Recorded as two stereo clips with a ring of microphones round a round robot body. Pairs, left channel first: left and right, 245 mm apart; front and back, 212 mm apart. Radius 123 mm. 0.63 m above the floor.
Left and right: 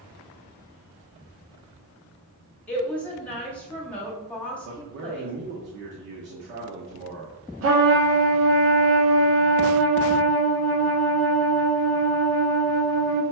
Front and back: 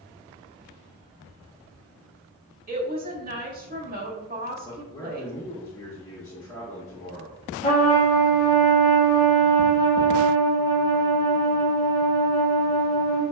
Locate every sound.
2.7 s a woman speaking: 170° left, 1.3 m
4.7 s a man speaking: 70° right, 0.8 m
7.6 s a trumpet: 65° right, 0.7 m